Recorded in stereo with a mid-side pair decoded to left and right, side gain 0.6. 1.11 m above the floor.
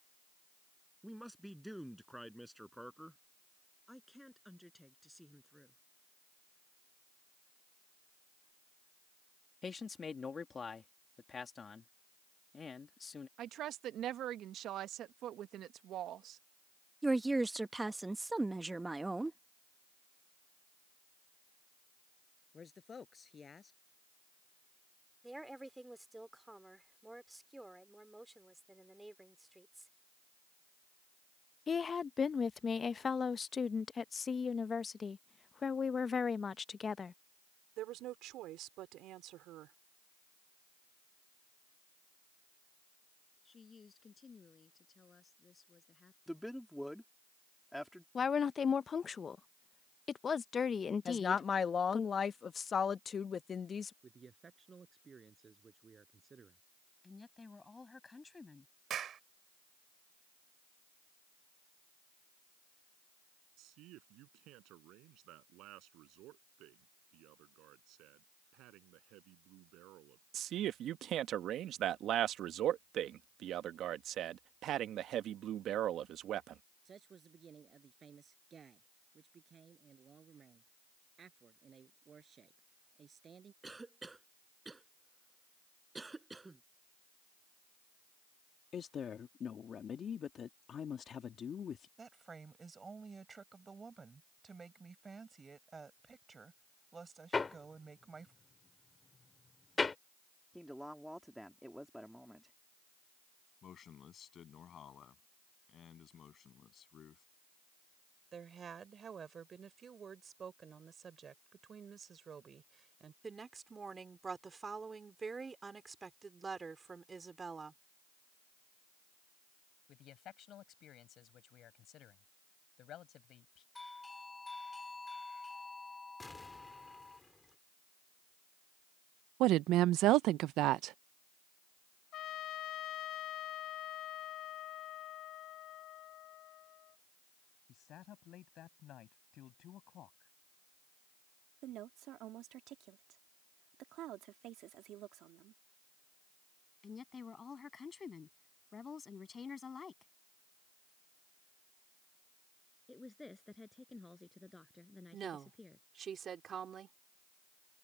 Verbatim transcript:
We must be doomed, cried Mister Parker. I can't undertake to see him through. Patience made no reply, but passed on, and soon... I trust that never again shall I set foot within its walls. Your years surpass in some measure my own. Where's the folks? He asked. There everything was still calmer, more obscure and more motionless than in the neighboring streets. He had been with me a fellow student at C University, where we were very much together. There was no choice but to answer her. She used continually to tell us this was the half... The bit of wood, after... Why were not they more punctual? It was dirty indeed. Has not my long life of solitude within these... With the affectional experiences which we are considering. And yet they were all her countrymen. See if you can't arrange that last resort thing, the other guard said, patting the heavy blue barrel of... See if you can't arrange that last resort thing, the other guard said, patting the heavy blue barrel of his weapon. Such was the beginning of the famous gag, which became and long remained, afterward in a worse shape, a standing... Is there no remedy but that I must have ado with you? That frame is only a trick of the woman, to make me fancy it a picture, lest I should go and make my... Seemed a long while to them. It was but a moment. Motionless stood Norhala, and as motionless, Ruth. There had, however, been a few words spoken on the subject between Missus Roby and... The next morning brought the following very unexpected letter from Isabella. With the affectional experiences which we are considering, the relatively... What did Mamselle think of that? He sat up late that night till two o'clock. The notes are almost articulate. The clouds have faces as he looks on them. And yet they were all her countrymen, rebels and retainers alike. It was this that had taken Halsey to the doctor the night no, he disappeared. She said calmly.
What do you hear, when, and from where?
1.0 s a man speaking: straight ahead
3.9 s a woman speaking: straight ahead
9.6 s a man speaking: 30° left
13.4 s a woman speaking: 55° right
17.0 s a woman speaking: 10° right
22.5 s a man speaking: 30° left
25.2 s a woman speaking: 5° right
31.7 s a woman speaking: 30° left
37.8 s a woman speaking: 65° right
43.5 s a woman speaking: 25° left
46.3 s a man speaking: straight ahead
48.1 s a woman speaking: 30° left
51.0 s a woman speaking: 35° left
54.0 s a man speaking: 30° right
57.0 s a woman speaking: 20° left
58.9 s a clap: 45° right
63.6 s a man speaking: 65° right
70.3 s a man speaking: 55° right
76.8 s a man speaking: 35° right
83.6 s a cough: 15° right
88.7 s a woman speaking: 40° left
92.0 s a woman speaking: 25° right
97.3 s hammering: 20° left
100.5 s a woman speaking: straight ahead
103.6 s a man speaking: 45° left
108.3 s a woman speaking: 35° right
113.2 s a woman speaking: 25° right
119.9 s a man speaking: 55° left
123.8 s a doorbell: 15° left
126.2 s an explosion: 15° left
129.4 s a woman speaking: 65° right
132.1 s a trumpet: 60° left
137.7 s a man speaking: 55° left
141.6 s a woman speaking: 60° right
146.8 s a woman speaking: 30° left
152.9 s a woman speaking: 15° left
155.1 s a woman speaking: 40° right